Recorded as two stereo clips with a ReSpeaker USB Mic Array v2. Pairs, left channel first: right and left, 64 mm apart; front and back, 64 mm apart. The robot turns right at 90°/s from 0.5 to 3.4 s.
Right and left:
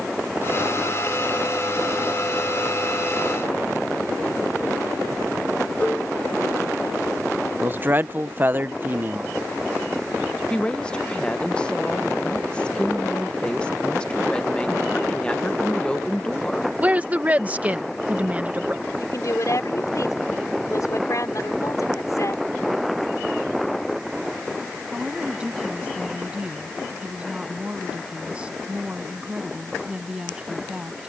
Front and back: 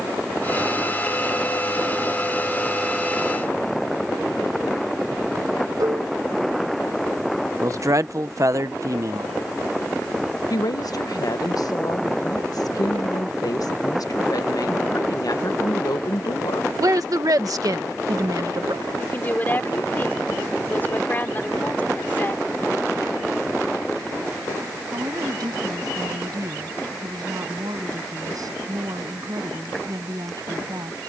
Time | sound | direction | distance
5.8 | dishes clattering | 160° right | ?
7.6 | a man speaking | 145° left | ?
10.5 | a woman speaking | 15° right | ?
16.8 | a woman speaking | 155° left | ?
19.0 | a woman speaking | 60° right | ?
24.9 | a woman speaking | 160° left | ?